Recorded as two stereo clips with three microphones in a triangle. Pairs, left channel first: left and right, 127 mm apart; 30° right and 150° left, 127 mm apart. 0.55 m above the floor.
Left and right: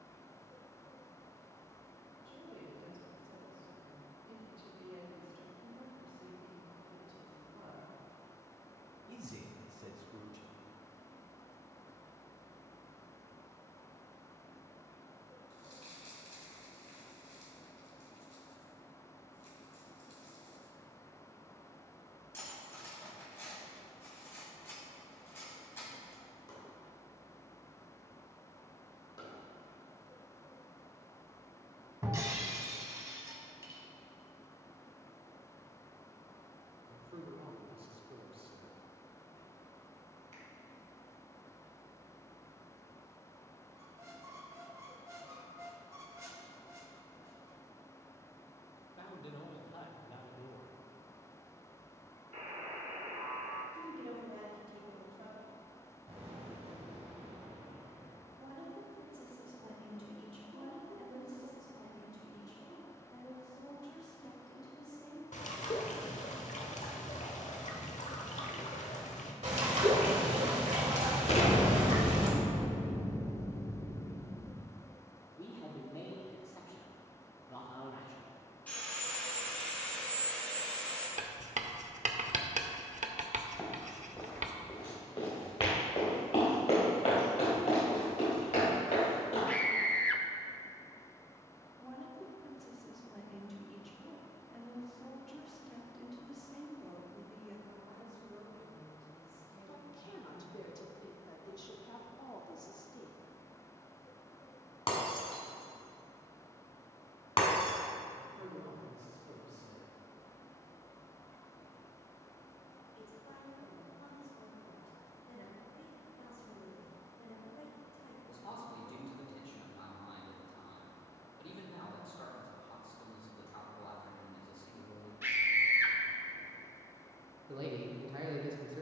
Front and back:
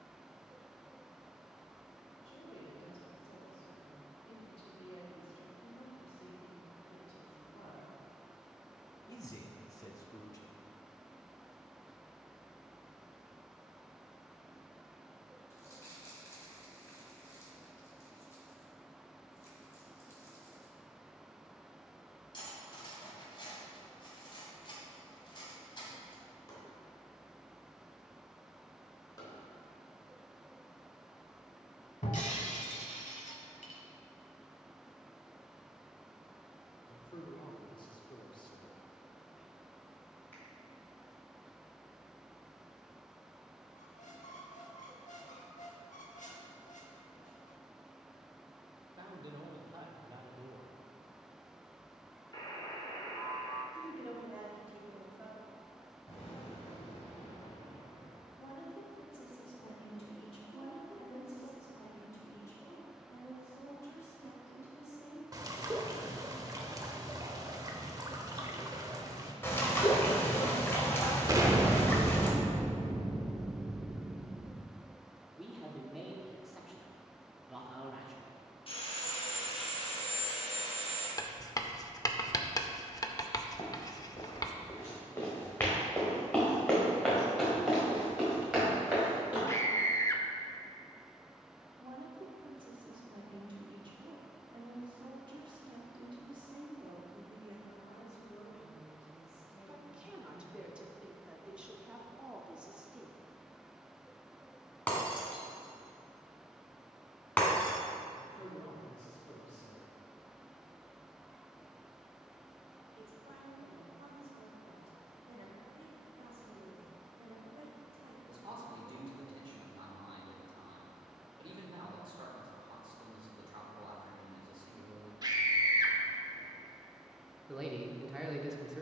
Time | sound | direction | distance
2.2 | a woman speaking | 55° right | 2 m
9.1 | a man speaking | 65° right | 0.8 m
15.5 | crumpling | 100° right | 2 m
22.3 | cutlery clinking | 20° left | 2 m
26.5 | chopping | 35° left | 3 m
32.0 | breaking glass | 25° right | 1.2 m
36.9 | a man speaking | 70° right | 1.1 m
40.3 | a finger snap | 105° right | 2.5 m
43.8 | a squeak | 25° right | 0.9 m
49.0 | a man speaking | 110° left | 0.9 m
52.3 | a buzzer | 80° right | 1.3 m
53.7 | a woman speaking | 130° right | 2 m
56.1 | an explosion | 60° right | 2 m
58.4 | a woman speaking | 60° right | 2 m
60.5 | a woman speaking | 35° left | 2 m
65.3 | a bird | 90° left | 0.8 m
69.4 | a bird | 100° right | 1.6 m
71.3 | an explosion | 95° left | 0.8 m
75.4 | a man speaking | 65° left | 1.0 m
78.7 | sawing | 15° left | 3 m
81.2 | writing | 90° right | 0.6 m
83.6 | running footsteps | 10° left | 3 m
89.5 | a scream | 20° left | 0.7 m
91.8 | a woman speaking | straight behind | 1.5 m
97.7 | a woman speaking | 35° right | 2.5 m
99.7 | a woman speaking | 75° left | 0.9 m
104.9 | breaking glass | 50° left | 1.6 m
108.1 | a man speaking | 100° right | 2.5 m
113.0 | a woman speaking | 120° left | 2 m
118.3 | a man speaking | 115° left | 1.8 m
125.2 | a scream | 160° right | 1.1 m
127.5 | a man speaking | 125° right | 1.0 m